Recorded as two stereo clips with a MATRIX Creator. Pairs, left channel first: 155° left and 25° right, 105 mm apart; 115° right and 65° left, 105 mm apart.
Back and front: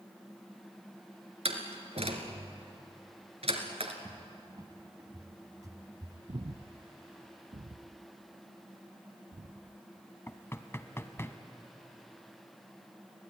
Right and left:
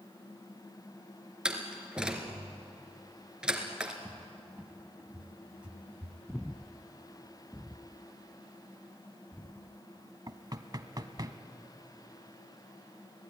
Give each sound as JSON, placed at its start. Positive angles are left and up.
{"t": 1.4, "sound": "a door slam", "azimuth_deg": -15, "distance_m": 2.5}
{"t": 4.0, "sound": "a cupboard door", "azimuth_deg": -5, "distance_m": 1.7}
{"t": 6.3, "sound": "breathing", "azimuth_deg": -30, "distance_m": 0.6}
{"t": 10.3, "sound": "knocking", "azimuth_deg": 100, "distance_m": 1.0}